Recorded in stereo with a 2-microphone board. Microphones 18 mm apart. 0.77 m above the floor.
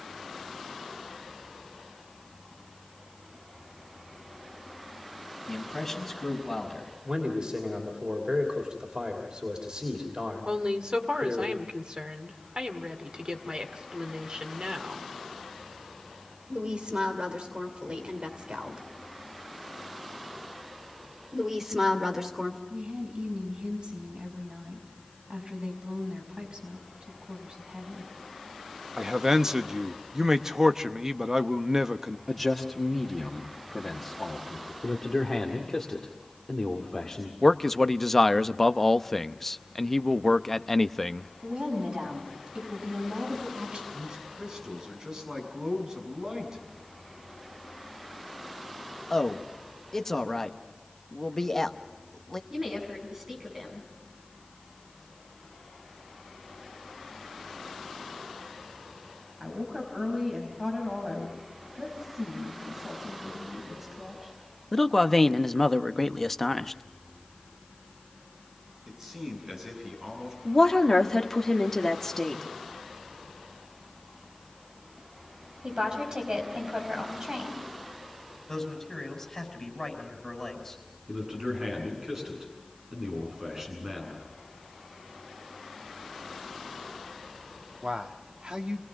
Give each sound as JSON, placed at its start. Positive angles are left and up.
{"t": 5.5, "sound": "a man speaking", "side_deg": 15, "distance_m": 5.5}
{"t": 7.0, "sound": "a man speaking", "side_deg": -60, "distance_m": 3.0}
{"t": 10.4, "sound": "a woman speaking", "side_deg": -65, "distance_m": 1.7}
{"t": 16.5, "sound": "a woman speaking", "side_deg": -75, "distance_m": 2.5}
{"t": 21.3, "sound": "a woman speaking", "side_deg": -20, "distance_m": 2.5}
{"t": 22.7, "sound": "a woman speaking", "side_deg": -85, "distance_m": 4.5}
{"t": 29.0, "sound": "a man speaking", "side_deg": -25, "distance_m": 0.8}
{"t": 32.3, "sound": "a man speaking", "side_deg": -5, "distance_m": 1.5}
{"t": 34.8, "sound": "a man speaking", "side_deg": 20, "distance_m": 1.8}
{"t": 37.4, "sound": "a man speaking", "side_deg": 20, "distance_m": 0.6}
{"t": 41.4, "sound": "a woman speaking", "side_deg": -80, "distance_m": 6.5}
{"t": 43.9, "sound": "a man speaking", "side_deg": -35, "distance_m": 6.0}
{"t": 49.1, "sound": "a man speaking", "side_deg": 25, "distance_m": 1.0}
{"t": 52.5, "sound": "a woman speaking", "side_deg": -15, "distance_m": 6.5}
{"t": 59.4, "sound": "a woman speaking", "side_deg": -10, "distance_m": 4.0}
{"t": 64.7, "sound": "a man speaking", "side_deg": 20, "distance_m": 0.7}
{"t": 68.9, "sound": "a man speaking", "side_deg": -25, "distance_m": 7.0}
{"t": 70.5, "sound": "a woman speaking", "side_deg": 30, "distance_m": 1.7}
{"t": 75.6, "sound": "a woman speaking", "side_deg": -40, "distance_m": 5.5}
{"t": 78.5, "sound": "a man speaking", "side_deg": 25, "distance_m": 6.0}
{"t": 81.1, "sound": "a man speaking", "side_deg": -25, "distance_m": 9.5}
{"t": 87.8, "sound": "a man speaking", "side_deg": -65, "distance_m": 1.4}